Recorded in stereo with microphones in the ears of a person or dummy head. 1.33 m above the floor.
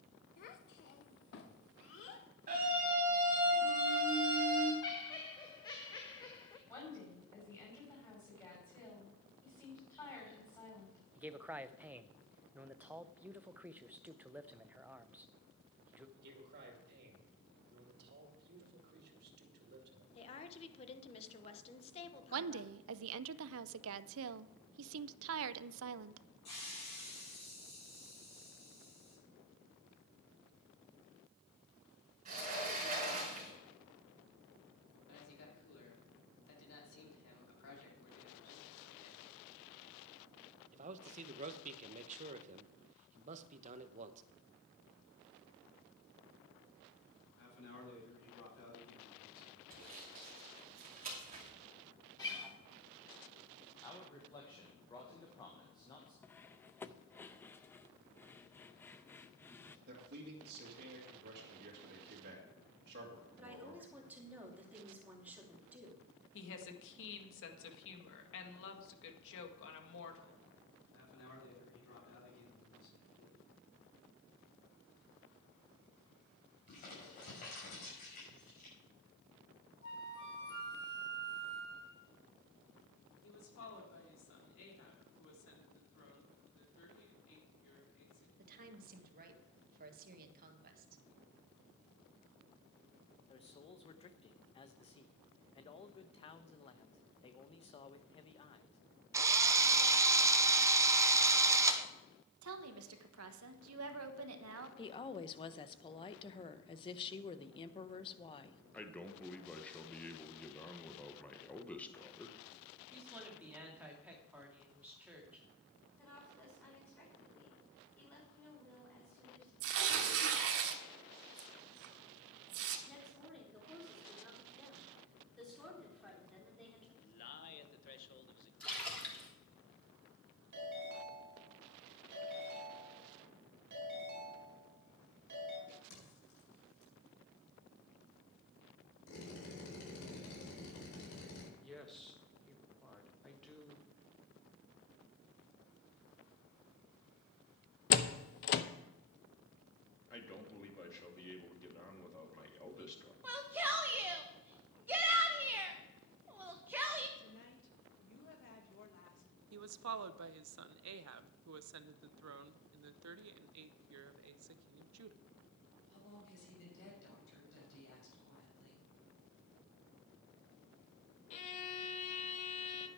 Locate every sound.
0.4 s a child speaking: 40° left (ahead or behind), 0.9 m; by 2.3 s 70° left (ahead or behind), 2 m
2.5 s a scream: 45° right (ahead or behind), 5 m
4.8 s laughter: 25° left (ahead or behind), 0.7 m
6.7 s a woman speaking: 15° left (ahead or behind), 6.5 m
11.2 s a man speaking: 5° right (ahead or behind), 0.6 m
16.2 s a man speaking: 55° right (ahead or behind), 2.5 m
20.1 s a woman speaking: 30° left (ahead or behind), 1.3 m
22.3 s a woman speaking: 75° right (ahead or behind), 0.5 m
26.4 s a hiss: 30° left (ahead or behind), 6.5 m
32.2 s a sliding door: 40° right (ahead or behind), 4 m
35.1 s a man speaking: 80° left, 3.5 m
40.7 s a man speaking: 35° right (ahead or behind), 0.9 m
47.4 s a man speaking: 80° left, 7 m
49.7 s sawing: 40° right (ahead or behind), 2.5 m
52.2 s a guitar: 20° left (ahead or behind), 2.5 m
53.8 s a man speaking: 20° left (ahead or behind), 1.7 m
56.2 s cutlery clinking: 20° left (ahead or behind), 0.6 m
59.9 s a man speaking: 50° right (ahead or behind), 2 m
63.4 s a woman speaking: 10° right (ahead or behind), 2.5 m
66.3 s a woman speaking: 70° left (ahead or behind), 2.0 m
70.9 s a man speaking: 70° left (ahead or behind), 4 m
76.7 s crumpling: 50° left (ahead or behind), 6 m
79.8 s a flute: 75° left (ahead or behind), 4.5 m
83.2 s a woman speaking: 70° left (ahead or behind), 3.5 m
88.4 s a woman speaking: 50° right (ahead or behind), 1.6 m
93.3 s a man speaking: 30° left (ahead or behind), 1.0 m
99.1 s a drill: 15° right (ahead or behind), 0.8 m
102.4 s a woman speaking: 80° right, 1.4 m
104.8 s a woman speaking: 30° left (ahead or behind), 0.8 m
108.7 s a man speaking: 5° left (ahead or behind), 1.0 m
112.9 s a woman speaking: 5° right (ahead or behind), 2.5 m
116.0 s a woman speaking: 10° left (ahead or behind), 5.5 m
119.6 s tearing paper: 55° right (ahead or behind), 1.3 m
122.9 s a woman speaking: 5° left (ahead or behind), 4 m
127.0 s a man speaking: 45° left (ahead or behind), 1.3 m
128.6 s a splash: 5° left (ahead or behind), 3.5 m
130.5 s a ringtone: 60° right (ahead or behind), 4.5 m
135.7 s a crack: 65° left (ahead or behind), 6.5 m
139.1 s a drill: 85° left, 4.5 m
141.6 s a woman speaking: 5° left (ahead or behind), 1.6 m
147.9 s a door slam: 55° left (ahead or behind), 0.7 m
150.1 s a man speaking: 20° left (ahead or behind), 2.5 m
153.2 s a shout: 10° right (ahead or behind), 0.9 m
157.2 s a woman speaking: 55° left (ahead or behind), 2 m
159.5 s a woman speaking: 80° right, 0.7 m
165.9 s a woman speaking: 75° left (ahead or behind), 6.5 m
171.3 s a violin: 40° left (ahead or behind), 1.1 m